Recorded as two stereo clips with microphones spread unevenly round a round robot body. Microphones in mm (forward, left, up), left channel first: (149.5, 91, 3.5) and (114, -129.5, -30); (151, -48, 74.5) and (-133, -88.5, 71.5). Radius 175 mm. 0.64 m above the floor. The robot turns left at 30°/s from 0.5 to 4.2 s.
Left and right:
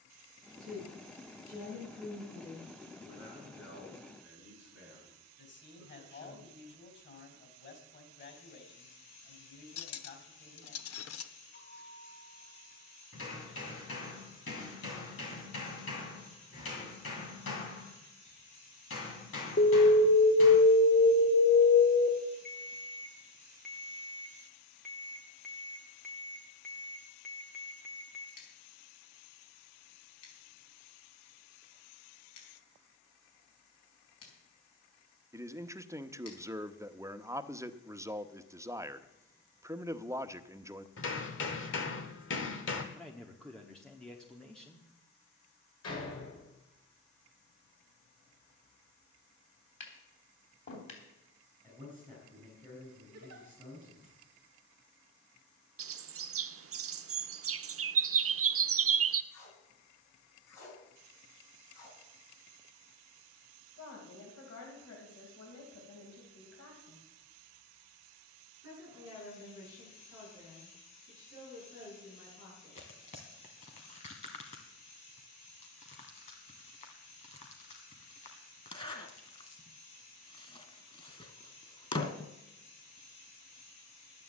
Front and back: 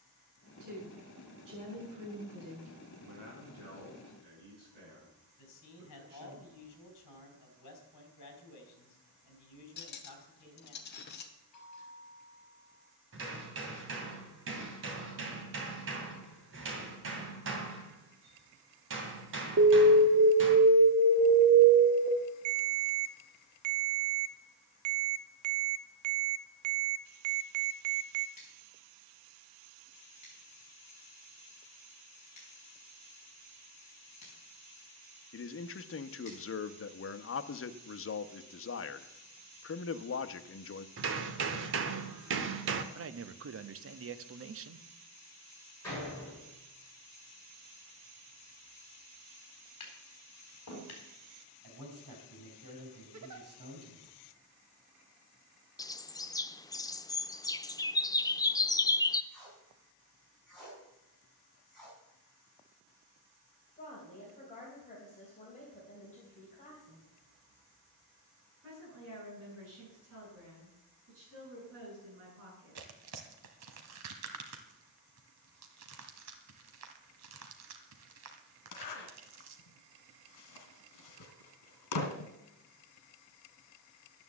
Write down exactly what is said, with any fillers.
two. Jelly cream pudding. Madame L. and Eats Fan. The scene had all the usual charm of West Point graduations and the usual intoxicating activity. It is interesting to observe that where an opposite result is desired, primitive logic enjoins. But I never could understand the explanation. At one step, we had barely completed Stonington. Broadly, and for garden purposes, one may put them into three classes. Presently I remember Sheep's telegram, which still reposed in my pocket.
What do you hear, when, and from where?
0.6 s a woman speaking: 145° right, 8 m; by 2.8 s 150° left, 8 m
3.0 s a man speaking: 165° left, 7.5 m; by 6.4 s 130° left, 7.5 m
5.4 s a man speaking: 40° left, 3.5 m
9.8 s cutlery clinking: 65° left, 1.0 m
11.5 s a bell: 50° left, 4.5 m
13.1 s hammering: 135° left, 2.5 m
19.6 s an alarm: 140° left, 1.2 m
22.4 s a ringtone: 175° left, 0.7 m
28.4 s scissors: 80° left, 5 m
35.3 s a man speaking: 30° right, 0.9 m
41.0 s hammering: 135° left, 0.6 m
42.9 s a man speaking: 175° left, 0.8 m
45.8 s a door slam: 90° left, 8.5 m
49.8 s tapping: 55° left, 3.5 m
51.6 s a man speaking: 165° left, 5 m
53.1 s a giggle: 150° right, 1.8 m
55.8 s a bird: 70° right, 0.6 m
59.3 s tape being pulled: 95° left, 6 m
63.8 s a woman speaking: 75° left, 3.5 m
68.6 s a woman speaking: 140° left, 8.5 m
72.8 s tearing paper: 145° left, 0.9 m
78.7 s a zipper: 15° left, 2.0 m